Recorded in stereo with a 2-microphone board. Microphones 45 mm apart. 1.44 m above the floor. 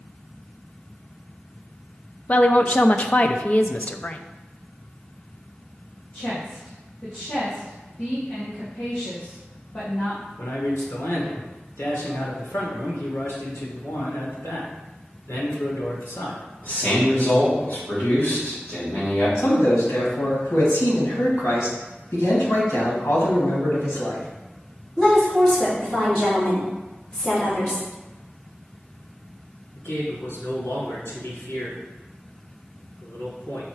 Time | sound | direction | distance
2.3 | a woman speaking | 35° left (ahead or behind) | 0.6 m
6.1 | a woman speaking | 50° left (ahead or behind) | 2 m
10.4 | a man speaking | 80° left | 1.9 m
16.6 | a man speaking | 40° left (ahead or behind) | 3 m
19.4 | a man speaking | 80° left | 3 m
25.0 | a woman speaking | 15° left (ahead or behind) | 3 m
29.8 | a man speaking | 75° left (ahead or behind) | 2.5 m